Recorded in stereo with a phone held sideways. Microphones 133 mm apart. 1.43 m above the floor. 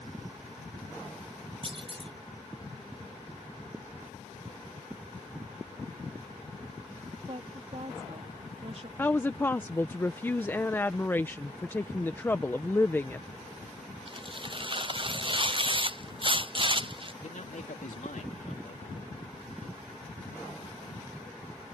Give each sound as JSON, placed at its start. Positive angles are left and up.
{"t": 1.6, "sound": "a clunk", "side_deg": -40}
{"t": 7.3, "sound": "a woman speaking", "side_deg": -50}
{"t": 9.0, "sound": "a woman speaking", "side_deg": 15}
{"t": 14.1, "sound": "tearing paper", "side_deg": -40}
{"t": 17.2, "sound": "a man speaking", "side_deg": 70}